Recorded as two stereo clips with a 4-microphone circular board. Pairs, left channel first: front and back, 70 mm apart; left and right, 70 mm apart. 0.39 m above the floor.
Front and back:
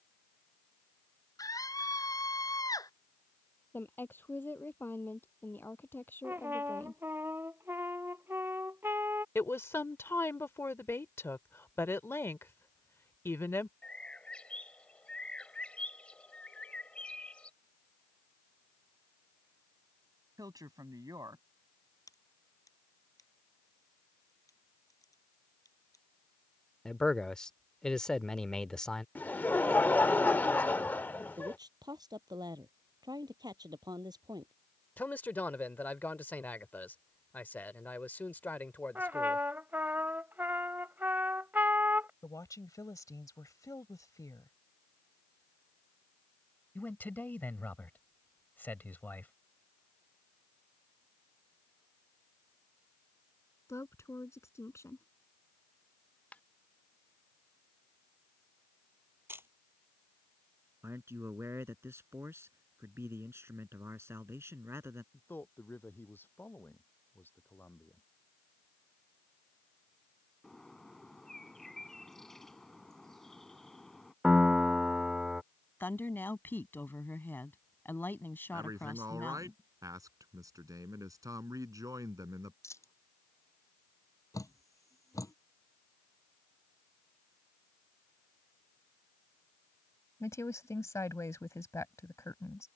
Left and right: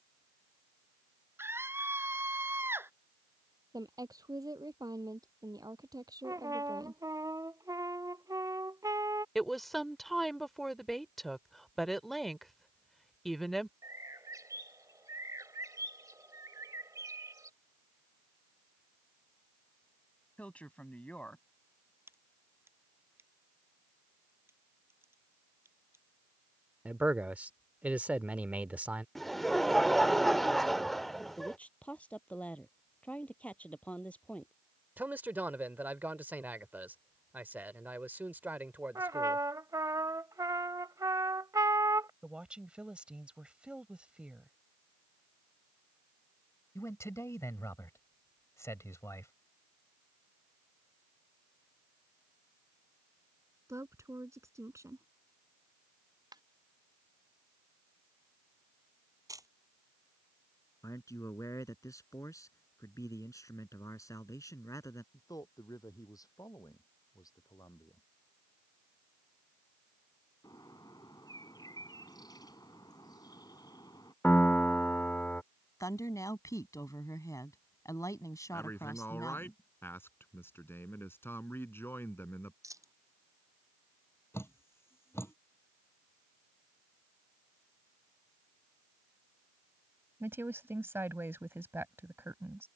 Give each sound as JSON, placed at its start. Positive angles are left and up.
{"t": 1.4, "sound": "a scream", "azimuth_deg": -35}
{"t": 3.7, "sound": "a woman speaking", "azimuth_deg": -60}
{"t": 6.2, "sound": "a trumpet", "azimuth_deg": -125}
{"t": 9.3, "sound": "a woman speaking", "azimuth_deg": 5}
{"t": 13.8, "sound": "a bird", "azimuth_deg": -70}
{"t": 20.4, "sound": "a woman speaking", "azimuth_deg": 160}
{"t": 22.1, "sound": "a crack", "azimuth_deg": -35}
{"t": 26.9, "sound": "a man speaking", "azimuth_deg": -65}
{"t": 29.1, "sound": "laughter", "azimuth_deg": 5}
{"t": 31.4, "sound": "a woman speaking", "azimuth_deg": 160}
{"t": 35.0, "sound": "a man speaking", "azimuth_deg": -45}
{"t": 39.0, "sound": "a trumpet", "azimuth_deg": -120}
{"t": 42.2, "sound": "a woman speaking", "azimuth_deg": -20}
{"t": 46.8, "sound": "a man speaking", "azimuth_deg": 55}
{"t": 53.7, "sound": "a woman speaking", "azimuth_deg": -45}
{"t": 56.3, "sound": "a ringtone", "azimuth_deg": -70}
{"t": 59.3, "sound": "a camera shutter", "azimuth_deg": -125}
{"t": 60.8, "sound": "a man speaking", "azimuth_deg": 130}
{"t": 65.1, "sound": "a man speaking", "azimuth_deg": 60}
{"t": 70.4, "sound": "a bird", "azimuth_deg": 85}
{"t": 74.2, "sound": "a piano", "azimuth_deg": 120}
{"t": 75.8, "sound": "a woman speaking", "azimuth_deg": 55}
{"t": 78.5, "sound": "a man speaking", "azimuth_deg": 145}
{"t": 82.6, "sound": "a dropped coin", "azimuth_deg": -50}
{"t": 84.3, "sound": "dripping", "azimuth_deg": 35}
{"t": 90.2, "sound": "a woman speaking", "azimuth_deg": -40}